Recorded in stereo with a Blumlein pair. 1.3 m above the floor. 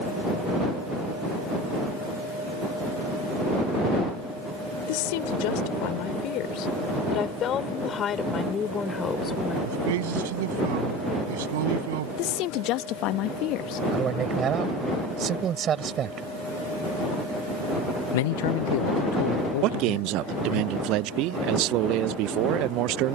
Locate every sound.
4.9 s a woman speaking: 50° left; by 9.6 s 15° left
9.7 s a man speaking: 55° right
12.2 s a woman speaking: 40° left
13.9 s a man speaking: 25° right
18.1 s a man speaking: 50° left
19.6 s a man speaking: 40° right